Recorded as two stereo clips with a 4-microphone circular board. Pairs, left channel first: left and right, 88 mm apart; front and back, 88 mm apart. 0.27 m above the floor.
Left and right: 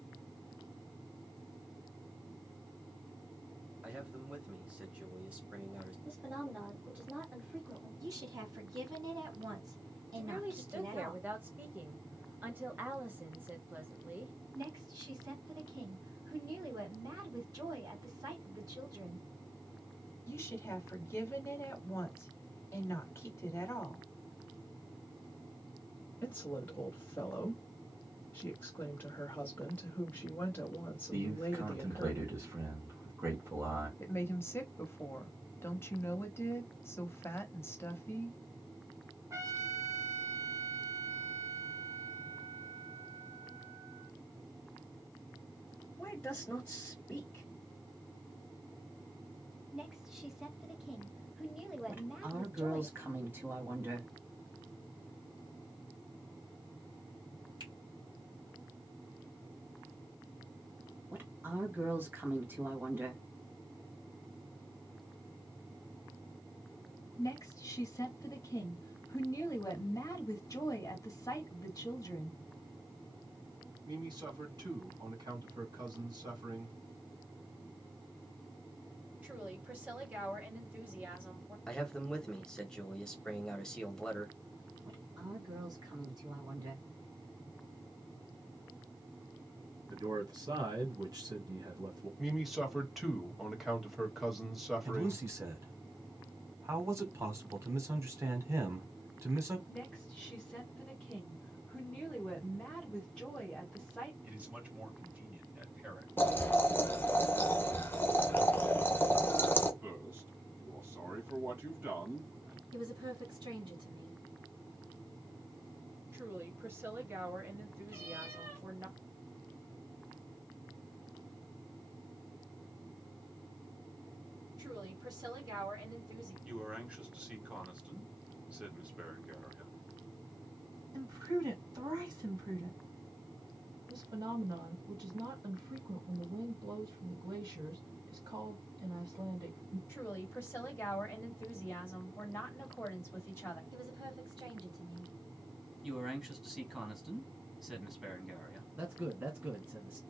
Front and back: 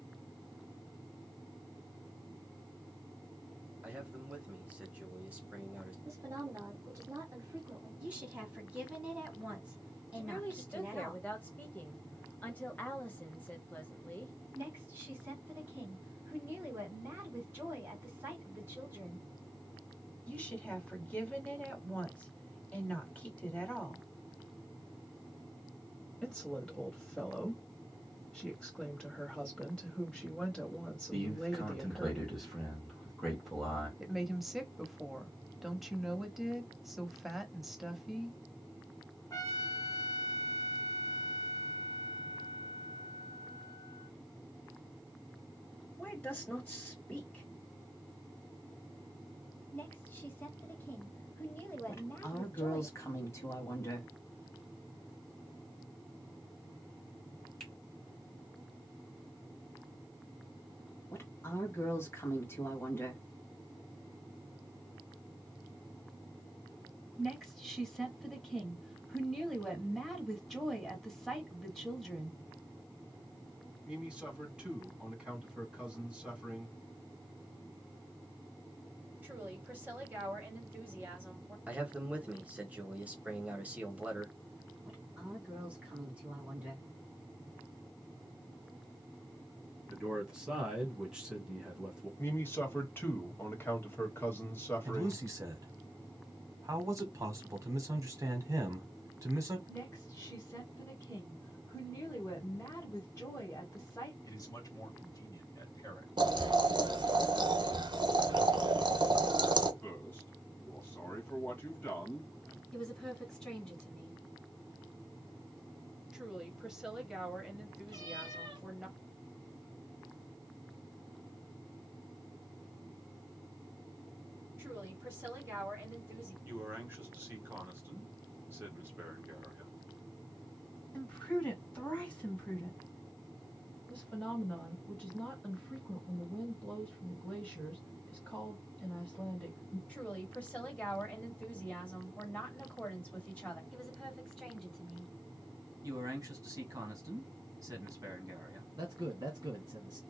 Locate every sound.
3.8 s a man speaking: 140° right, 1.3 m
6.0 s a woman speaking: 155° right, 1.2 m
8.0 s a woman speaking: 110° right, 2.0 m
10.2 s a woman speaking: 50° right, 1.0 m
14.5 s a woman speaking: 120° right, 2.5 m
20.3 s a woman speaking: 60° left, 1.3 m
26.2 s a woman speaking: 70° left, 0.9 m
31.1 s a man speaking: 85° right, 1.6 m
34.0 s a woman speaking: 95° left, 1.0 m
39.3 s a trumpet: 45° right, 1.5 m
46.0 s a woman speaking: 55° left, 1.4 m
49.7 s a woman speaking: 10° right, 1.4 m
51.9 s a woman speaking: 40° right, 1.7 m
57.6 s a finger snap: 90° right, 3 m
61.1 s a woman speaking: 40° right, 1.6 m
67.2 s a woman speaking: 85° left, 1.7 m
73.8 s a man speaking: 105° right, 2.5 m
79.2 s a woman speaking: 145° right, 1.6 m
81.7 s a man speaking: 150° left, 1.1 m
84.8 s a woman speaking: 110° right, 2 m
89.9 s a man speaking: 100° right, 1.7 m
92.2 s a man speaking: 5° right, 1.4 m
94.8 s a man speaking: 140° right, 1.5 m
99.7 s a woman speaking: 15° left, 1.4 m
104.2 s a man speaking: 20° right, 2 m
106.2 s boiling: 155° left, 0.7 m
109.8 s a man speaking: 50° right, 1.5 m
112.7 s a woman speaking: 80° right, 2.5 m
116.1 s a woman speaking: 105° right, 1.1 m
117.9 s a cat meowing: 145° right, 2 m
124.6 s a woman speaking: 120° right, 2.5 m
126.4 s a man speaking: 155° right, 1.3 m
130.9 s a woman speaking: 75° right, 2.5 m
133.9 s a woman speaking: 80° right, 2.5 m
139.9 s a woman speaking: 60° left, 1.6 m
143.7 s a woman speaking: 85° right, 3 m
145.8 s a man speaking: 175° right, 1.5 m
148.8 s a man speaking: 150° right, 2 m